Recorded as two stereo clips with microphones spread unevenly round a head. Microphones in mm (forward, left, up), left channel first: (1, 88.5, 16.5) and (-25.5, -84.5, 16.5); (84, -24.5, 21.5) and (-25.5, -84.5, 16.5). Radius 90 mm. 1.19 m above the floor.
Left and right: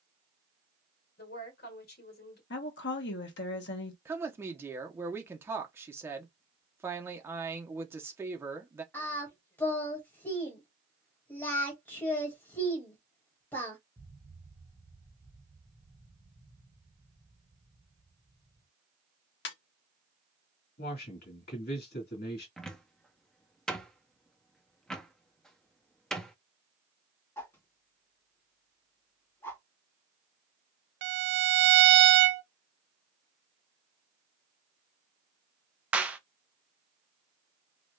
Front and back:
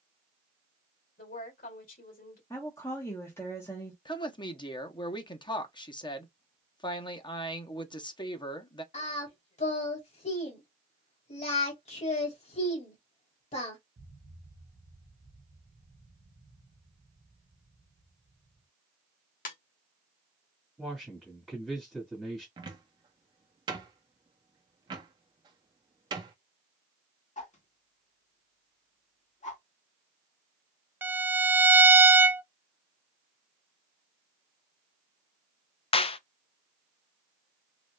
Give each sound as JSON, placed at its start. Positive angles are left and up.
{"t": 1.2, "sound": "a woman speaking", "azimuth_deg": 45, "distance_m": 2.5}
{"t": 2.5, "sound": "a woman speaking", "azimuth_deg": 105, "distance_m": 1.1}
{"t": 4.0, "sound": "a woman speaking", "azimuth_deg": -20, "distance_m": 1.0}
{"t": 8.9, "sound": "singing", "azimuth_deg": 0, "distance_m": 2.0}
{"t": 14.0, "sound": "an explosion", "azimuth_deg": 180, "distance_m": 0.9}
{"t": 19.4, "sound": "a ringtone", "azimuth_deg": 55, "distance_m": 1.4}
{"t": 20.8, "sound": "a man speaking", "azimuth_deg": 120, "distance_m": 1.9}
{"t": 22.6, "sound": "a cupboard door", "azimuth_deg": 165, "distance_m": 0.6}
{"t": 27.4, "sound": "a whoosh", "azimuth_deg": 5, "distance_m": 2.0}
{"t": 31.0, "sound": "a violin", "azimuth_deg": -75, "distance_m": 0.5}
{"t": 35.9, "sound": "a clap", "azimuth_deg": -15, "distance_m": 0.6}